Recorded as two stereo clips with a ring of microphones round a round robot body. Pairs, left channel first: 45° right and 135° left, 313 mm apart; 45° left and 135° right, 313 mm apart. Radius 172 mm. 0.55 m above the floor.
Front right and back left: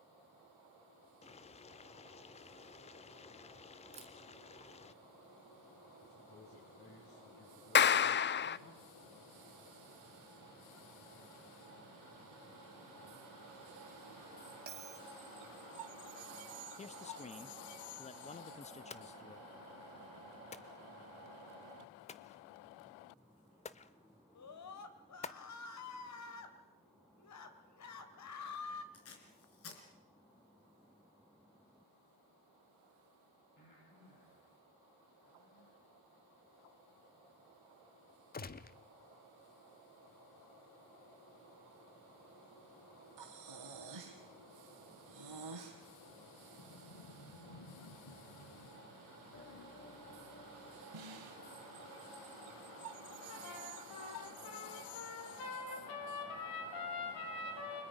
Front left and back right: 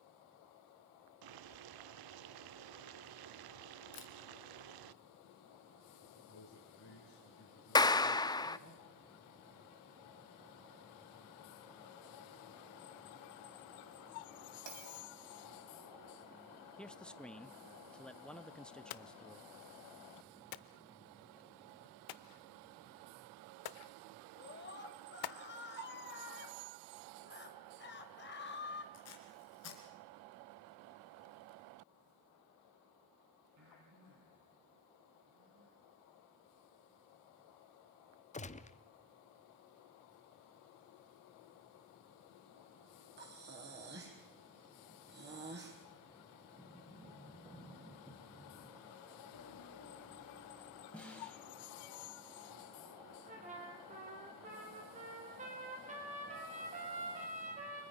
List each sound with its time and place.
1.2 s boiling: 115° right, 0.6 m
3.9 s a camera shutter: 65° left, 2.0 m
6.0 s a man speaking: 5° right, 4.5 m
7.8 s a clap: 25° right, 0.6 m
14.7 s a bell: 165° right, 3.5 m
16.8 s a man speaking: 35° right, 0.6 m
18.9 s hammering: 25° left, 0.7 m
24.4 s a scream: 10° right, 2.5 m
28.9 s tape being pulled: straight ahead, 4 m
33.6 s breathing: 100° right, 9.5 m
38.3 s a gunshot: 5° right, 0.9 m
43.2 s breathing: 165° left, 4 m
46.6 s a sliding door: 45° right, 4.5 m
49.3 s a piano: 5° left, 2 m
50.9 s a snare drum: 130° left, 3 m
53.3 s a trumpet: 65° right, 3.5 m